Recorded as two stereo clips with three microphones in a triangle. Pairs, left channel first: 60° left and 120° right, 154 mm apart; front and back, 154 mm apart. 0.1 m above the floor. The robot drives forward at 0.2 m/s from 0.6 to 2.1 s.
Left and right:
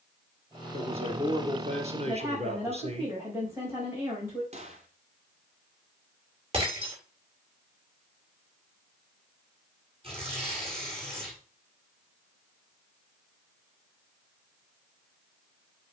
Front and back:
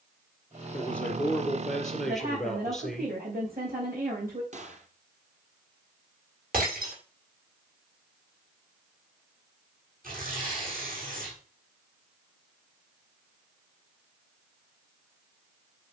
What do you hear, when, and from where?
0.7 s a man speaking: 80° right, 2.5 m; by 3.0 s 90° right, 2.5 m
2.0 s a woman speaking: 170° left, 7 m
4.5 s a gunshot: 155° right, 1.7 m
6.5 s breaking glass: 170° right, 6.5 m
10.0 s tearing paper: 170° right, 6.5 m